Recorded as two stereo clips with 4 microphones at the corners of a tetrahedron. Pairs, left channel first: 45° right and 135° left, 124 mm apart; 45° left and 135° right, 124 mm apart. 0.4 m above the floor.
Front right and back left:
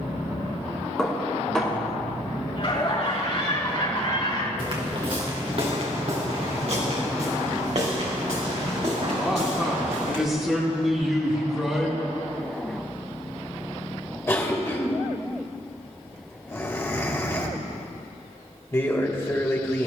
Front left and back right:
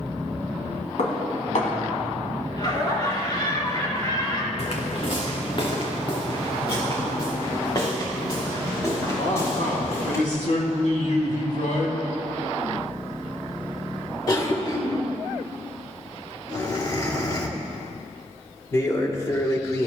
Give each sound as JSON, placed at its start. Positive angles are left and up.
{"t": 1.0, "sound": "dishes clattering", "azimuth_deg": 40, "distance_m": 2.5}
{"t": 2.6, "sound": "laughter", "azimuth_deg": -10, "distance_m": 4.5}
{"t": 4.6, "sound": "footsteps", "azimuth_deg": 85, "distance_m": 2.0}
{"t": 9.2, "sound": "a man speaking", "azimuth_deg": 50, "distance_m": 3.0}
{"t": 14.3, "sound": "a cough", "azimuth_deg": 15, "distance_m": 1.8}
{"t": 18.7, "sound": "a man speaking", "azimuth_deg": 5, "distance_m": 1.7}